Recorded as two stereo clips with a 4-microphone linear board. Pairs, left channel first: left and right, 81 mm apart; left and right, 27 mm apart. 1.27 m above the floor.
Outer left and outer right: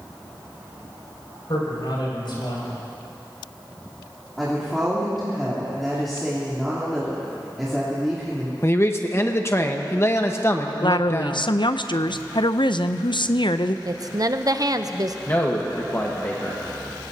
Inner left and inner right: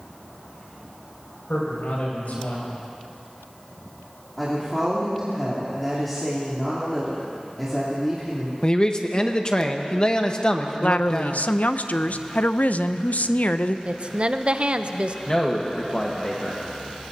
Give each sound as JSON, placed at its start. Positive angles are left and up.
{"t": 1.5, "sound": "a man speaking", "side_deg": 85, "distance_m": 6.0}
{"t": 4.4, "sound": "a woman speaking", "side_deg": 0, "distance_m": 3.5}
{"t": 8.6, "sound": "a man speaking", "side_deg": 35, "distance_m": 1.1}
{"t": 10.8, "sound": "a woman speaking", "side_deg": 75, "distance_m": 0.5}
{"t": 13.8, "sound": "a woman speaking", "side_deg": -50, "distance_m": 0.6}
{"t": 15.3, "sound": "a man speaking", "side_deg": 30, "distance_m": 1.3}